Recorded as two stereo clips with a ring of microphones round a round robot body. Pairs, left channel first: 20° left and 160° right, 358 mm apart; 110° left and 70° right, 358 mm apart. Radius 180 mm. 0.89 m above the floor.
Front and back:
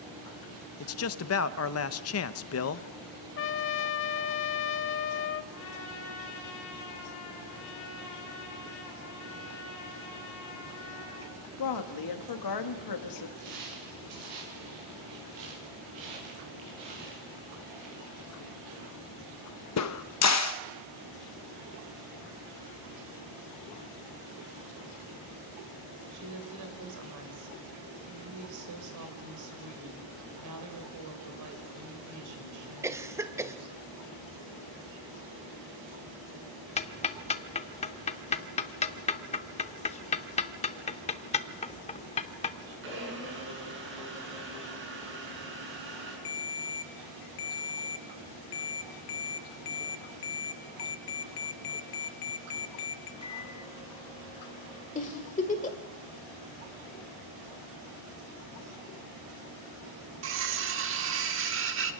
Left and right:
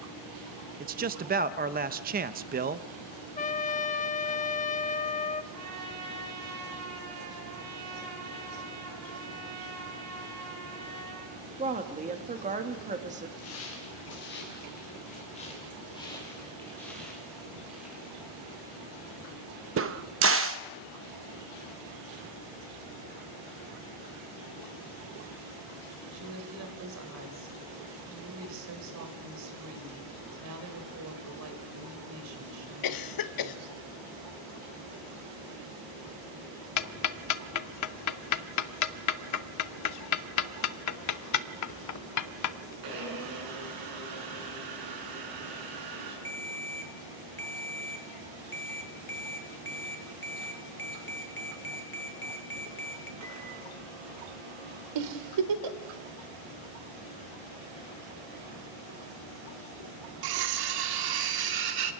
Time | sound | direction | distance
0.8 | a man speaking | 10° right | 0.8 m
3.4 | a trumpet | 55° left | 0.7 m
5.5 | a trumpet | 20° right | 5 m
11.6 | a woman speaking | straight ahead | 1.8 m
13.4 | footsteps | 165° left | 6.5 m
19.8 | a crack | 15° right | 0.9 m
26.1 | a woman speaking | 115° right | 3.5 m
32.8 | a cough | 120° left | 1.1 m
36.8 | ticking | 90° left | 0.6 m
42.8 | a blender | 100° right | 7.5 m
46.2 | a ringtone | 50° left | 1.5 m
53.2 | a microwave | 55° right | 10 m
55.0 | a giggle | 50° right | 1.6 m
60.2 | cutlery clinking | 100° right | 1.2 m